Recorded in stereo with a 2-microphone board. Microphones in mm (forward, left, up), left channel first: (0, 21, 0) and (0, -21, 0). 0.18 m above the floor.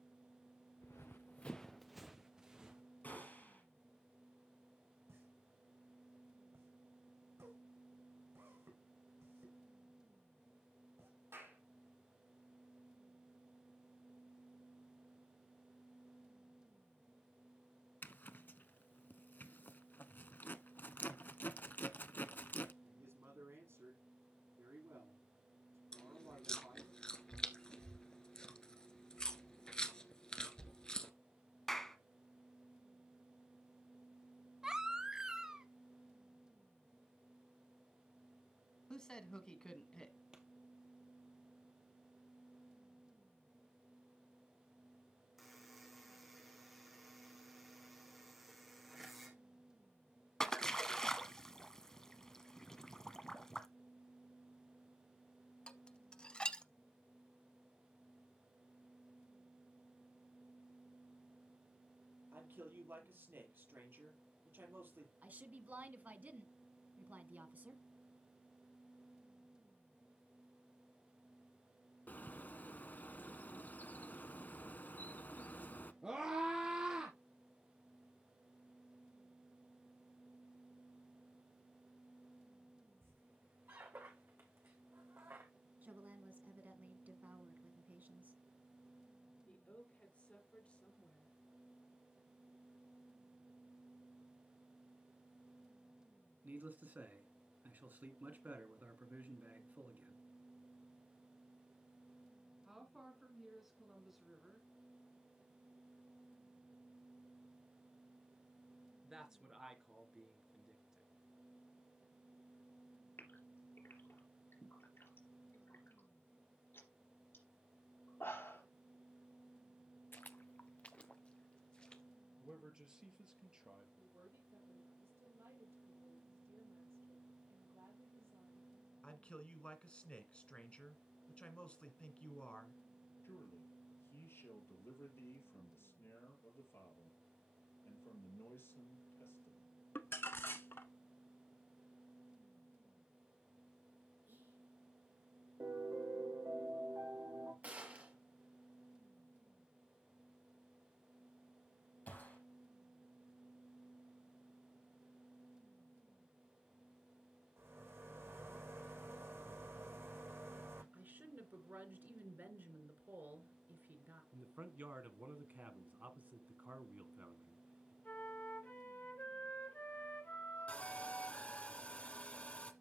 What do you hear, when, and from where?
0.8 s running footsteps: 80° left, 1.0 m; by 2.8 s 20° right (ahead or behind), 2.5 m
3.0 s a gunshot: 40° left (ahead or behind), 5.5 m
5.1 s a pop: 80° right, 5 m
11.3 s a clap: 80° right, 5 m
18.0 s a zipper: 50° left (ahead or behind), 0.6 m
22.8 s a man speaking: 75° right (ahead or behind), 7 m
25.9 s chewing: 20° left (ahead or behind), 1.1 m
31.7 s a clap: 10° left (ahead or behind), 1.0 m
34.6 s a baby crying: 15° right (ahead or behind), 0.8 m
38.9 s a man speaking: 15° left (ahead or behind), 1.2 m
40.3 s a pop: 15° right (ahead or behind), 1.4 m
45.4 s a buzzer: centre (ahead or behind), 2.5 m
50.4 s a splash: 15° left (ahead or behind), 0.9 m
55.7 s dishes clattering: 25° left (ahead or behind), 0.7 m
62.3 s a man speaking: 55° right (ahead or behind), 5.5 m
65.2 s a woman speaking: 40° right (ahead or behind), 1.4 m
72.1 s a bird: 45° left (ahead or behind), 0.8 m
76.0 s a scream: 20° right (ahead or behind), 3 m
83.0 s a squeak: 60° right (ahead or behind), 2.5 m
85.8 s a woman speaking: 45° right (ahead or behind), 1.8 m
89.5 s a woman speaking: 35° left (ahead or behind), 1.7 m
96.4 s a man speaking: 45° right (ahead or behind), 2 m
102.7 s a woman speaking: 5° right (ahead or behind), 2.5 m
109.0 s a man speaking: 15° right (ahead or behind), 3 m
113.2 s a gasp: 65° left (ahead or behind), 3 m
120.1 s footsteps: 55° left (ahead or behind), 0.6 m; by 122.0 s 20° left (ahead or behind), 1.8 m
122.4 s a man speaking: 20° right (ahead or behind), 3.5 m
124.0 s a woman speaking: 75° right (ahead or behind), 5 m
129.0 s a man speaking: 25° left (ahead or behind), 1.8 m
133.2 s a man speaking: 70° left (ahead or behind), 4 m
139.9 s crumpling: 65° left (ahead or behind), 0.6 m
144.3 s whispering: 55° right (ahead or behind), 6 m
145.6 s a piano: 80° right, 6.5 m
147.6 s a gunshot: 35° right (ahead or behind), 4 m
152.1 s a gunshot: 40° left (ahead or behind), 5 m
157.6 s a rattle: 80° right, 7 m
160.9 s a woman speaking: 50° right (ahead or behind), 2.5 m
164.3 s a man speaking: 40° right (ahead or behind), 1.4 m
168.0 s a flute: 40° left (ahead or behind), 5 m
170.7 s sawing: 35° left (ahead or behind), 1.3 m